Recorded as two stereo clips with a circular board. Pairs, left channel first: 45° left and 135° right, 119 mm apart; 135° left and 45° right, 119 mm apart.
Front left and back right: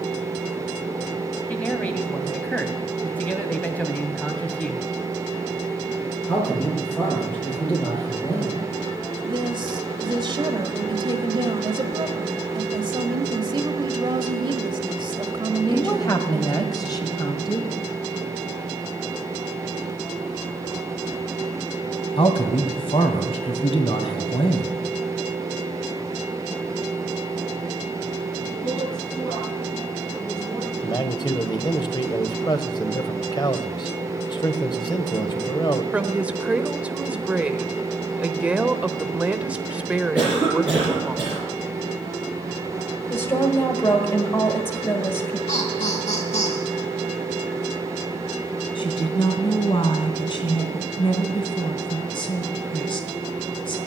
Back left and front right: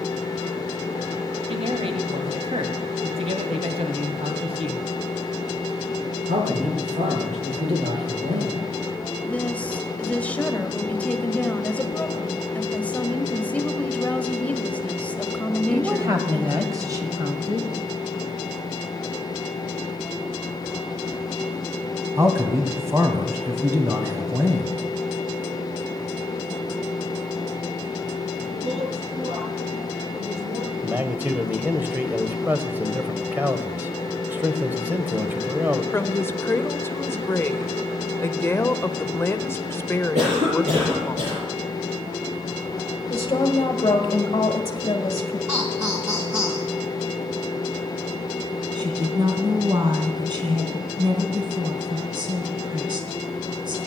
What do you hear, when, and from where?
1.5 s a man speaking: 30° right, 1.8 m
6.3 s a man speaking: 30° right, 8 m
9.2 s a woman speaking: 155° right, 1.5 m
15.7 s a woman speaking: 5° left, 2 m
22.2 s a man speaking: 15° left, 2.5 m
28.5 s a woman speaking: 15° right, 8.5 m
30.8 s a man speaking: 20° left, 1.2 m
35.9 s a woman speaking: 165° left, 0.9 m
40.1 s a cough: 55° right, 6 m
43.1 s a woman speaking: 95° left, 1.8 m
45.5 s laughter: 25° left, 3 m
48.8 s a woman speaking: straight ahead, 3.5 m